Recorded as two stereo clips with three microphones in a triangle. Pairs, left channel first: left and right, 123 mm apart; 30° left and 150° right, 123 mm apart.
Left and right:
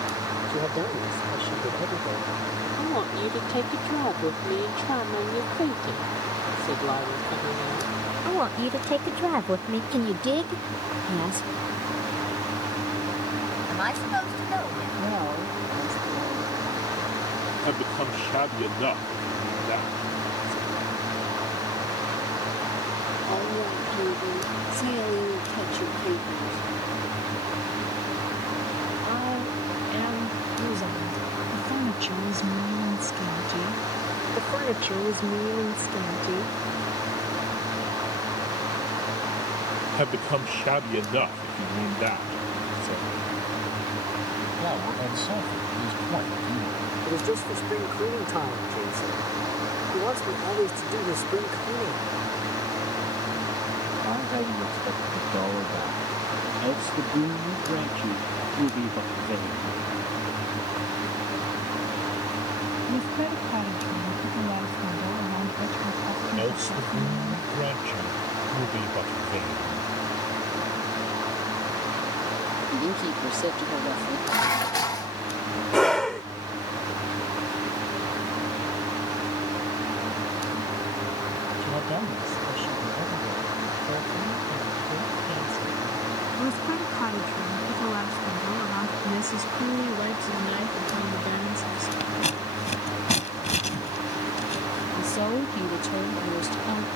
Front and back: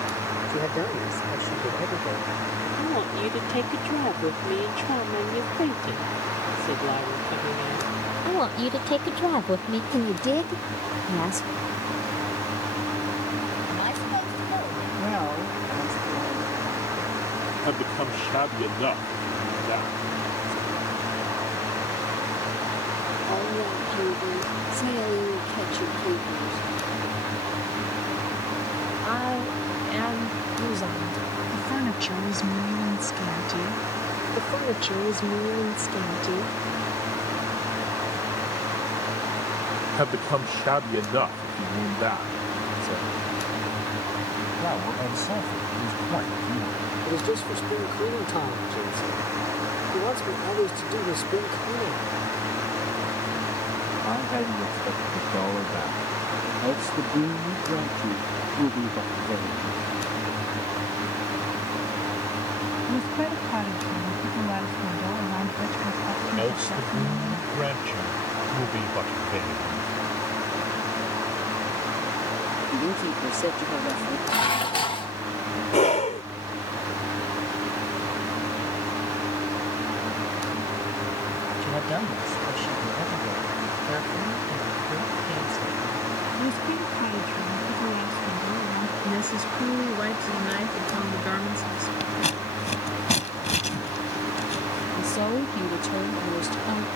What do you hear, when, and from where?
0.5 s a woman speaking: 35° right; by 2.7 s 40° right
2.8 s a woman speaking: 40° left
8.2 s a woman speaking: 20° right
9.9 s a woman speaking: 40° right
13.7 s a woman speaking: straight ahead
15.0 s a woman speaking: 55° right
17.6 s a man speaking: 65° left
23.3 s a woman speaking: 65° left
29.0 s a woman speaking: 60° right
31.5 s a woman speaking: 60° right
34.4 s a woman speaking: 15° right
40.0 s a man speaking: 90° right
44.6 s a man speaking: 40° right
47.1 s a man speaking: 20° right
54.0 s a man speaking: 40° right
56.6 s a man speaking: 90° right
62.9 s a woman speaking: 65° right
66.4 s a man speaking: 70° right
72.7 s a woman speaking: 40° right
74.3 s dishes clattering: 45° left
75.7 s a scream: 5° left
81.6 s a woman speaking: 60° right
86.4 s a woman speaking: 20° left
89.0 s a woman speaking: 70° right
92.0 s scissors: 60° left
94.9 s a woman speaking: 60° left